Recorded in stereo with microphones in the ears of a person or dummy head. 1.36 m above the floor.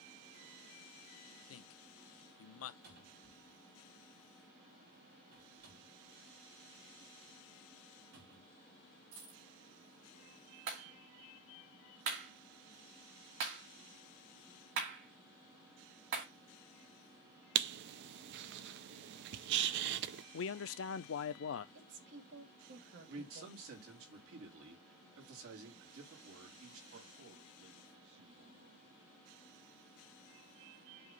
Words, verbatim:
Think. You must. We understand why it was. It's people who hurt Read people. Some sentence repeatedly, emphasizing a different word each part forward.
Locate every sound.
1.5 s a man speaking: 80° left, 0.6 m
2.8 s a cupboard door: 75° right (ahead or behind), 4 m
9.1 s a dropped coin: 80° right, 4.5 m
10.7 s a clap: 65° right (ahead or behind), 2.5 m
17.6 s writing: 65° right (ahead or behind), 0.6 m
20.3 s a man speaking: 60° left (ahead or behind), 0.5 m
21.8 s a woman speaking: 65° right (ahead or behind), 1.7 m
23.1 s a man speaking: 75° right (ahead or behind), 2.5 m
26.9 s a man speaking: 65° right (ahead or behind), 2.0 m